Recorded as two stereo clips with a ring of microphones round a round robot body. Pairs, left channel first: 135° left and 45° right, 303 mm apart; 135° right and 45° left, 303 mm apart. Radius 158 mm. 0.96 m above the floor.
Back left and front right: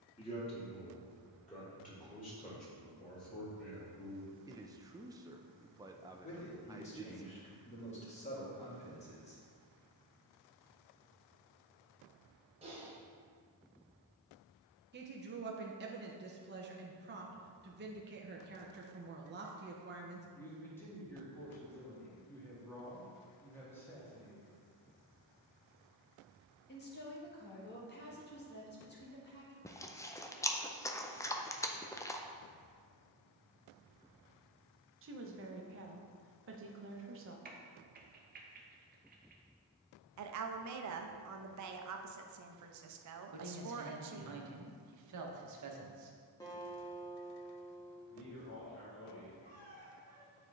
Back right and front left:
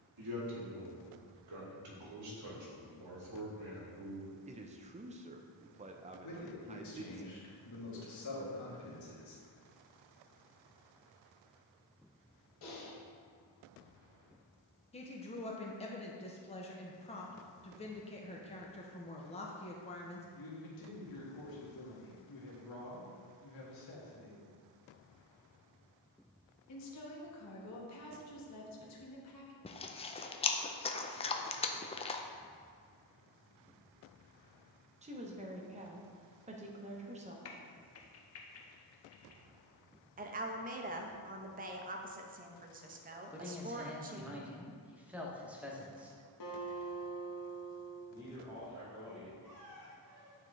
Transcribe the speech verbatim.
Yet the moon got into close touch with a Barthorpe man who, "It is true, sir," replied Abbot. Quickly, he "I have seen exchanged the most subtle confidences. Katy drew up in evident displeasure and prompt to vindicate her character for more lofty acquirements. You have continued your course of villainy. You have robbed, you have assassinated. In stowing the cargo, a passage was left between the pack. She was very pale, but declared herself. At Alameda, on the bay opposite San Francisco, putting his hands behind him, he felt his pheasants. Need of all high quality.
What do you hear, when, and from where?
0.2 s a man speaking: 60° left, 2.5 m; by 4.3 s 75° left, 6.5 m
4.5 s a man speaking: 15° left, 0.5 m
6.2 s a man speaking: 155° right, 2 m
12.6 s typing on a keyboard: 115° right, 2 m
14.9 s a woman speaking: 75° right, 0.8 m
20.4 s a man speaking: 140° right, 1.8 m
26.7 s a woman speaking: 170° right, 1.4 m
29.6 s chewing: 160° right, 0.6 m
35.0 s a woman speaking: 15° right, 1.1 m
37.5 s a crack: 100° right, 1.0 m
40.2 s a woman speaking: 15° right, 0.8 m
43.3 s a man speaking: 40° right, 1.2 m
46.4 s a guitar: 145° right, 1.5 m
48.1 s a man speaking: 125° left, 2.5 m
49.4 s a squeak: 75° left, 1.9 m